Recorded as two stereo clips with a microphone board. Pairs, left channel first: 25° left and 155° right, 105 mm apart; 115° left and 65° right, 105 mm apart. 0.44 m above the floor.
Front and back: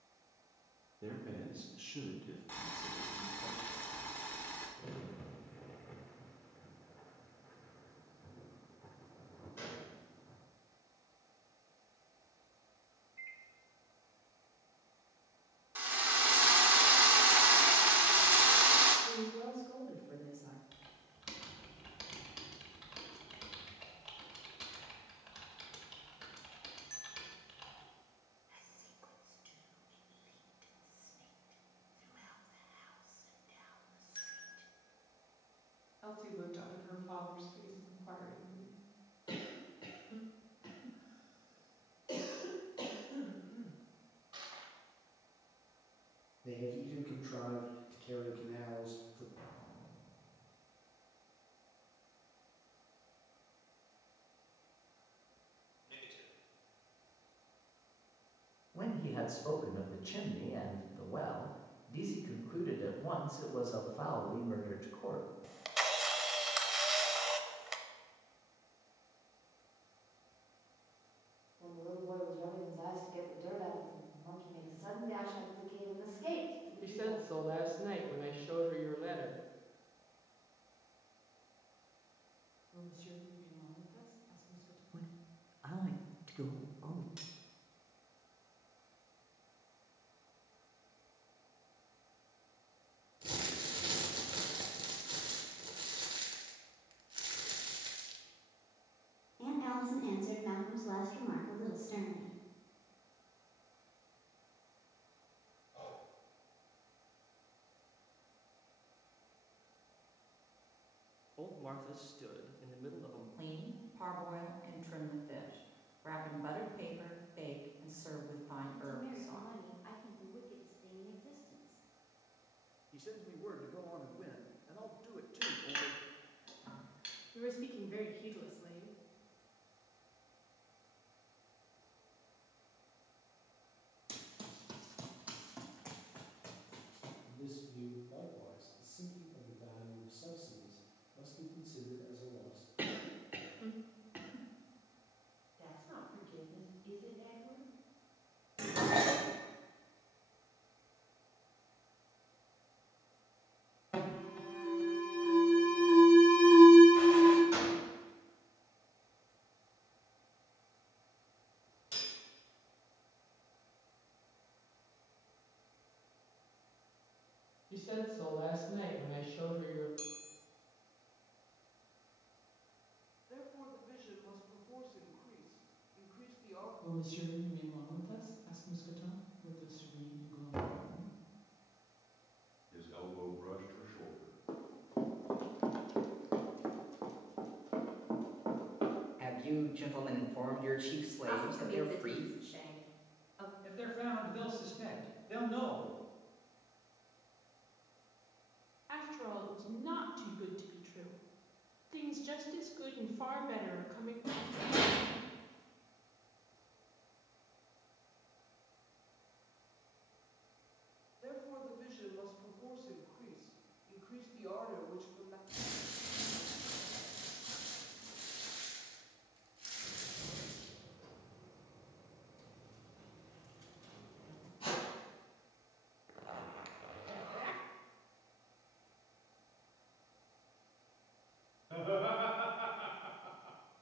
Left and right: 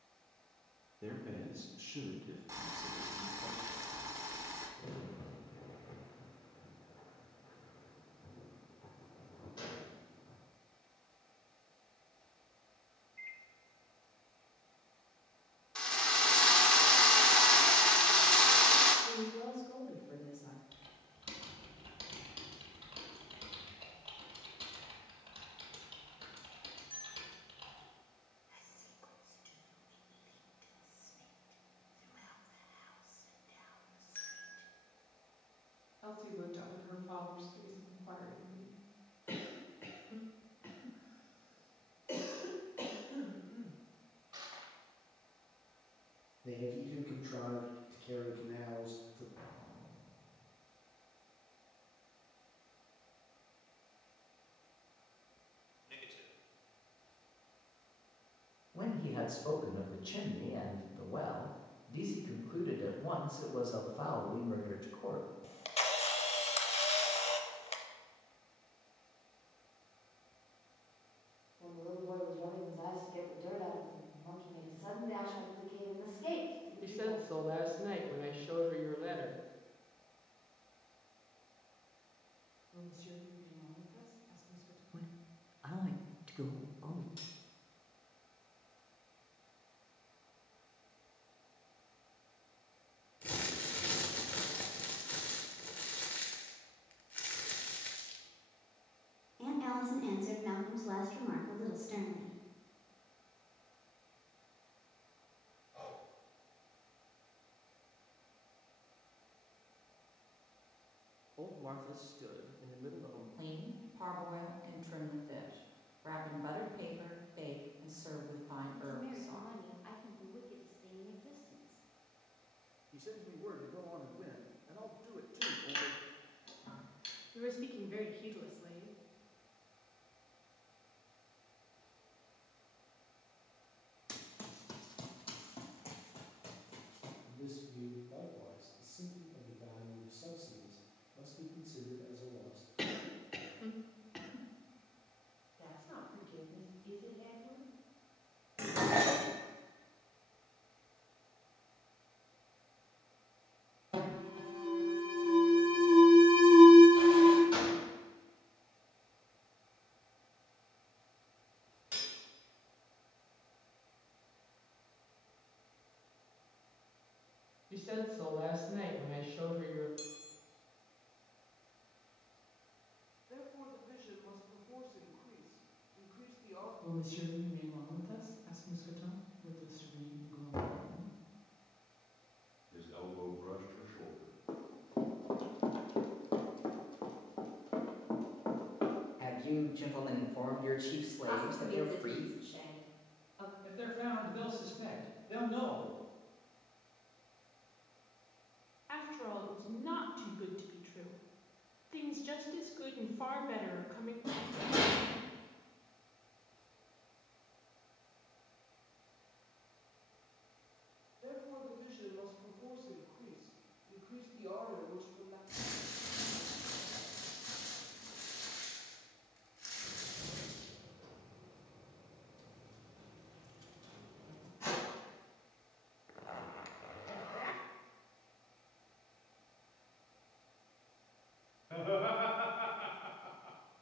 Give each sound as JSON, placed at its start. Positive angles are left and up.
{"t": 1.0, "sound": "a man speaking", "azimuth_deg": -140, "distance_m": 0.9}
{"t": 2.5, "sound": "boiling", "azimuth_deg": -35, "distance_m": 0.7}
{"t": 4.8, "sound": "a crack", "azimuth_deg": 100, "distance_m": 0.7}
{"t": 9.6, "sound": "a gunshot", "azimuth_deg": 90, "distance_m": 1.4}
{"t": 13.2, "sound": "a microwave", "azimuth_deg": -175, "distance_m": 0.6}
{"t": 15.8, "sound": "a drill", "azimuth_deg": 180, "distance_m": 0.8}
{"t": 19.1, "sound": "a woman speaking", "azimuth_deg": 160, "distance_m": 1.3}
{"t": 20.7, "sound": "typing on a keyboard", "azimuth_deg": -70, "distance_m": 1.2}
{"t": 26.9, "sound": "a bell", "azimuth_deg": 85, "distance_m": 1.2}
{"t": 28.5, "sound": "whispering", "azimuth_deg": 155, "distance_m": 0.8}
{"t": 34.1, "sound": "a bell", "azimuth_deg": 45, "distance_m": 0.8}
{"t": 36.0, "sound": "a woman speaking", "azimuth_deg": 105, "distance_m": 2.5}
{"t": 39.3, "sound": "a cough", "azimuth_deg": 50, "distance_m": 1.4}
{"t": 44.3, "sound": "crushing", "azimuth_deg": -115, "distance_m": 0.8}
{"t": 46.4, "sound": "a man speaking", "azimuth_deg": 100, "distance_m": 3.0}
{"t": 49.4, "sound": "an explosion", "azimuth_deg": 55, "distance_m": 2.5}
{"t": 55.9, "sound": "a man speaking", "azimuth_deg": 25, "distance_m": 1.5}
{"t": 58.7, "sound": "a man speaking", "azimuth_deg": 80, "distance_m": 1.5}
{"t": 65.4, "sound": "a camera shutter", "azimuth_deg": 115, "distance_m": 0.5}
{"t": 71.6, "sound": "a woman speaking", "azimuth_deg": 150, "distance_m": 2.0}
{"t": 76.8, "sound": "a woman speaking", "azimuth_deg": -115, "distance_m": 0.9}
{"t": 82.7, "sound": "a woman speaking", "azimuth_deg": 80, "distance_m": 1.5}
{"t": 84.9, "sound": "a man speaking", "azimuth_deg": -130, "distance_m": 0.8}
{"t": 87.2, "sound": "cutlery clinking", "azimuth_deg": 125, "distance_m": 0.9}
{"t": 93.2, "sound": "crumpling", "azimuth_deg": -175, "distance_m": 0.6}
{"t": 99.4, "sound": "a woman speaking", "azimuth_deg": 20, "distance_m": 1.2}
{"t": 105.7, "sound": "breathing", "azimuth_deg": 30, "distance_m": 0.7}
{"t": 111.4, "sound": "a man speaking", "azimuth_deg": -65, "distance_m": 0.8}
{"t": 113.3, "sound": "a woman speaking", "azimuth_deg": -100, "distance_m": 1.2}
{"t": 118.7, "sound": "a woman speaking", "azimuth_deg": 50, "distance_m": 0.8}
{"t": 122.9, "sound": "a man speaking", "azimuth_deg": -65, "distance_m": 0.7}
{"t": 125.4, "sound": "crushing", "azimuth_deg": 125, "distance_m": 1.8}
{"t": 127.3, "sound": "a woman speaking", "azimuth_deg": 50, "distance_m": 1.1}
{"t": 134.1, "sound": "running footsteps", "azimuth_deg": -165, "distance_m": 1.1}
{"t": 137.2, "sound": "a man speaking", "azimuth_deg": 45, "distance_m": 1.6}
{"t": 142.8, "sound": "a cough", "azimuth_deg": -165, "distance_m": 0.7}
{"t": 145.6, "sound": "a woman speaking", "azimuth_deg": 165, "distance_m": 1.7}
{"t": 148.6, "sound": "dishes clattering", "azimuth_deg": -130, "distance_m": 1.3}
{"t": 153.9, "sound": "an alarm", "azimuth_deg": -55, "distance_m": 1.5}
{"t": 157.5, "sound": "a gunshot", "azimuth_deg": 145, "distance_m": 2.0}
{"t": 161.9, "sound": "cutlery clinking", "azimuth_deg": 10, "distance_m": 1.7}
{"t": 167.7, "sound": "a woman speaking", "azimuth_deg": 10, "distance_m": 2.0}
{"t": 170.0, "sound": "a chime", "azimuth_deg": -55, "distance_m": 0.9}
{"t": 173.3, "sound": "a woman speaking", "azimuth_deg": 85, "distance_m": 1.3}
{"t": 176.8, "sound": "a woman speaking", "azimuth_deg": 50, "distance_m": 1.9}
{"t": 180.5, "sound": "knocking", "azimuth_deg": 120, "distance_m": 0.6}
{"t": 182.7, "sound": "a man speaking", "azimuth_deg": 100, "distance_m": 2.5}
{"t": 184.5, "sound": "running footsteps", "azimuth_deg": 65, "distance_m": 1.0}
{"t": 189.2, "sound": "a man speaking", "azimuth_deg": 130, "distance_m": 1.1}
{"t": 191.2, "sound": "a woman speaking", "azimuth_deg": 120, "distance_m": 2.5}
{"t": 193.6, "sound": "a man speaking", "azimuth_deg": 105, "distance_m": 2.5}
{"t": 198.9, "sound": "a woman speaking", "azimuth_deg": 170, "distance_m": 1.0}
{"t": 204.2, "sound": "a rattle", "azimuth_deg": 70, "distance_m": 2.5}
{"t": 211.2, "sound": "a woman speaking", "azimuth_deg": -70, "distance_m": 1.8}
{"t": 215.5, "sound": "crumpling", "azimuth_deg": 175, "distance_m": 2.0}
{"t": 219.8, "sound": "a cupboard door", "azimuth_deg": -105, "distance_m": 1.3}
{"t": 224.6, "sound": "a whoosh", "azimuth_deg": 50, "distance_m": 2.5}
{"t": 226.1, "sound": "a zipper", "azimuth_deg": 170, "distance_m": 0.6}
{"t": 231.7, "sound": "laughter", "azimuth_deg": 170, "distance_m": 2.5}